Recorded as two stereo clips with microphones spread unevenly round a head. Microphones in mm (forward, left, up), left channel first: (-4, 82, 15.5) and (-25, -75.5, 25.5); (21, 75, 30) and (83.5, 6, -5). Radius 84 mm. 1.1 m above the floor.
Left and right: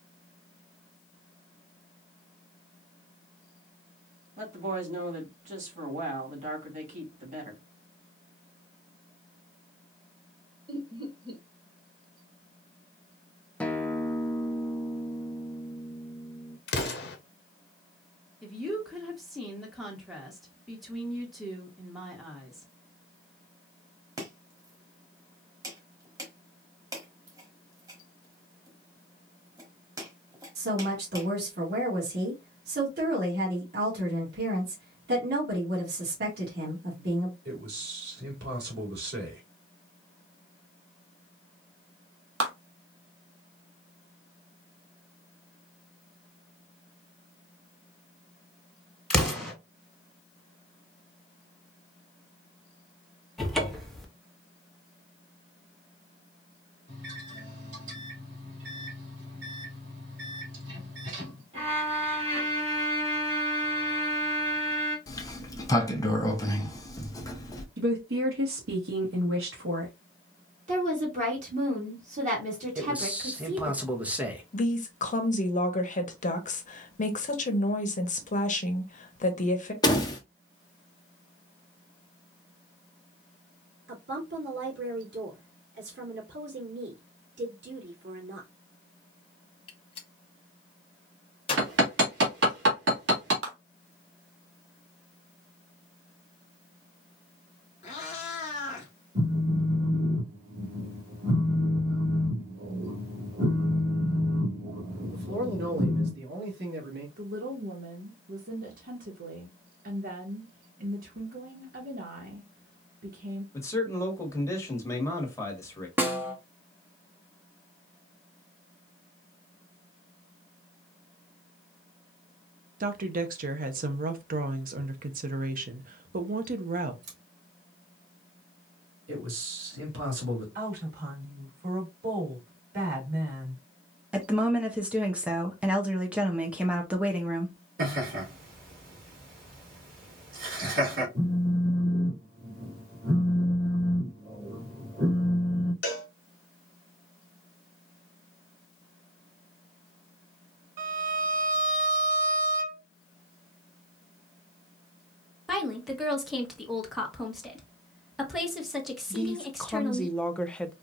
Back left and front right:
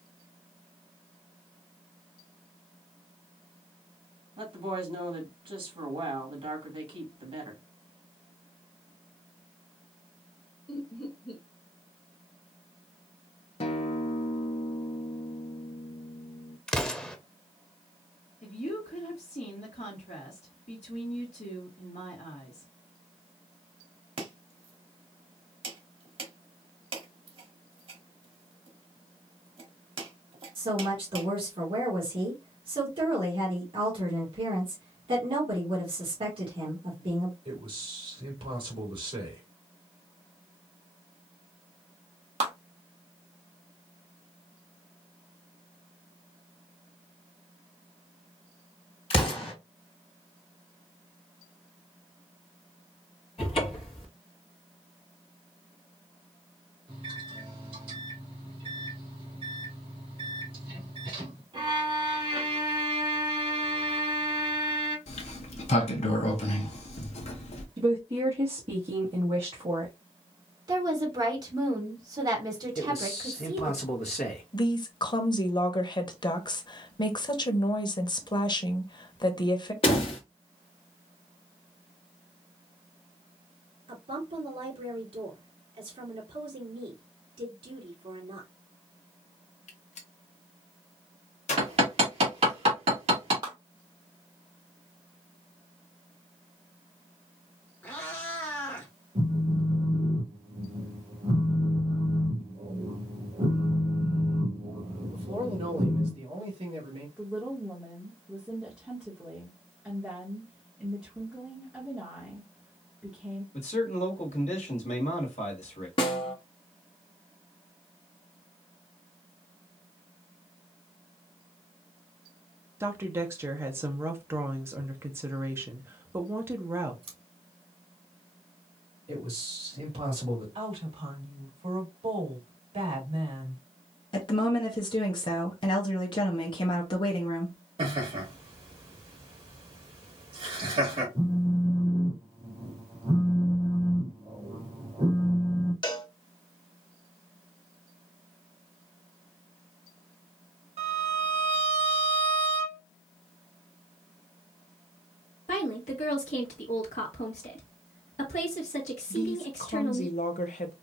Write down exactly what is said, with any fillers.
Let the boys know that just for a while, the darker they keep, the better. If you could have seen the contrast between you two in my eyes. So much the worse for wear was he, so thoroughly had he altered in appearance, that nobody would have suspected him of being a... It was impossible to say. Pocket door opening. You both feared his speaking and wished for it. There was a bright moon, so that Mister Tebrick could see. It was impossible to say. These clumsy loggerhead ducks make such a noise and splashing that the effect... A bump on the library door, as from an opposing me, did duty for a knock. That remained. The little woman listened attentively, and then, in the twinkling of an eye, became... But certain local conditions may modify this rate. Doctor Dexter had some rough drawings under consideration, but wanted Ralph. It was impossible to... Out upon you for a bold, bad man. At the moment of his doing so, an elderly gentleman came out of the waiting room. Finally, the girls came to the old Kopp homestead, a place of such exceeding These external... clumsy loggerhead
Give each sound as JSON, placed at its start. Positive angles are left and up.
{"t": 4.4, "sound": "a woman speaking", "azimuth_deg": -50, "distance_m": 2.0}
{"t": 10.7, "sound": "laughter", "azimuth_deg": -160, "distance_m": 1.2}
{"t": 13.6, "sound": "a guitar", "azimuth_deg": 155, "distance_m": 0.6}
{"t": 16.7, "sound": "an explosion", "azimuth_deg": 70, "distance_m": 0.8}
{"t": 18.4, "sound": "a woman speaking", "azimuth_deg": 175, "distance_m": 1.3}
{"t": 24.2, "sound": "chopping", "azimuth_deg": -55, "distance_m": 1.0}
{"t": 30.6, "sound": "a woman speaking", "azimuth_deg": -65, "distance_m": 1.8}
{"t": 37.5, "sound": "a man speaking", "azimuth_deg": -70, "distance_m": 2.5}
{"t": 42.4, "sound": "a clap", "azimuth_deg": -85, "distance_m": 1.1}
{"t": 49.1, "sound": "an explosion", "azimuth_deg": 170, "distance_m": 1.8}
{"t": 53.4, "sound": "a cupboard door", "azimuth_deg": 175, "distance_m": 1.0}
{"t": 56.9, "sound": "a microwave", "azimuth_deg": -75, "distance_m": 2.5}
{"t": 61.5, "sound": "a violin", "azimuth_deg": -45, "distance_m": 1.8}
{"t": 65.1, "sound": "a sliding door", "azimuth_deg": 140, "distance_m": 0.8}
{"t": 67.8, "sound": "a woman speaking", "azimuth_deg": -90, "distance_m": 1.3}
{"t": 70.7, "sound": "a woman speaking", "azimuth_deg": -50, "distance_m": 1.3}
{"t": 72.8, "sound": "a man speaking", "azimuth_deg": 180, "distance_m": 1.2}
{"t": 74.5, "sound": "a woman speaking", "azimuth_deg": 80, "distance_m": 0.9}
{"t": 79.8, "sound": "a door slam", "azimuth_deg": 150, "distance_m": 1.0}
{"t": 83.9, "sound": "a woman speaking", "azimuth_deg": -70, "distance_m": 2.5}
{"t": 89.7, "sound": "a gunshot", "azimuth_deg": 135, "distance_m": 1.0}
{"t": 91.6, "sound": "hammering", "azimuth_deg": -70, "distance_m": 1.8}
{"t": 93.4, "sound": "a clap", "azimuth_deg": -110, "distance_m": 1.3}
{"t": 97.8, "sound": "a cat meowing", "azimuth_deg": 120, "distance_m": 1.3}
{"t": 99.2, "sound": "a phone buzzing", "azimuth_deg": -60, "distance_m": 1.6}
{"t": 105.1, "sound": "a man speaking", "azimuth_deg": -65, "distance_m": 1.8}
{"t": 107.2, "sound": "a woman speaking", "azimuth_deg": -125, "distance_m": 1.1}
{"t": 113.5, "sound": "a man speaking", "azimuth_deg": 155, "distance_m": 1.4}
{"t": 116.0, "sound": "a snare drum", "azimuth_deg": -175, "distance_m": 1.0}
{"t": 122.8, "sound": "a woman speaking", "azimuth_deg": -80, "distance_m": 0.7}
{"t": 127.0, "sound": "scissors", "azimuth_deg": -50, "distance_m": 2.5}
{"t": 129.1, "sound": "a man speaking", "azimuth_deg": -95, "distance_m": 1.9}
{"t": 130.6, "sound": "a woman speaking", "azimuth_deg": -60, "distance_m": 2.5}
{"t": 134.1, "sound": "a woman speaking", "azimuth_deg": 180, "distance_m": 0.6}
{"t": 137.8, "sound": "laughter", "azimuth_deg": -60, "distance_m": 2.5}
{"t": 141.2, "sound": "a phone buzzing", "azimuth_deg": -80, "distance_m": 2.5}
{"t": 145.8, "sound": "a cowbell", "azimuth_deg": 100, "distance_m": 1.4}
{"t": 150.8, "sound": "a violin", "azimuth_deg": -55, "distance_m": 2.5}
{"t": 155.5, "sound": "a woman speaking", "azimuth_deg": 175, "distance_m": 1.1}
{"t": 159.1, "sound": "a woman speaking", "azimuth_deg": 165, "distance_m": 0.6}